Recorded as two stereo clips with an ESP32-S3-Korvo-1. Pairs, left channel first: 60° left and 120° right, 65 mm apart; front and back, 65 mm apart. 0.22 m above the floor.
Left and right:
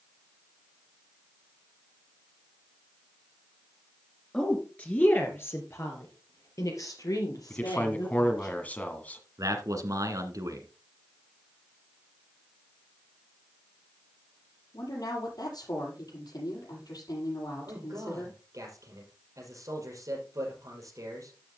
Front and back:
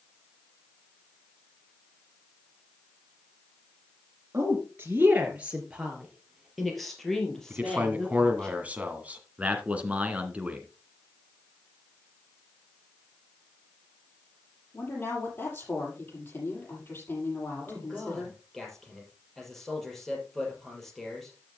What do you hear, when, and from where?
4.3 s a woman speaking: 135° left, 3 m; by 8.5 s 75° left, 6 m
7.5 s a man speaking: 120° left, 2.0 m
9.4 s a man speaking: 115° right, 1.9 m
14.7 s a woman speaking: 55° left, 7 m
17.6 s a man speaking: 85° right, 5.5 m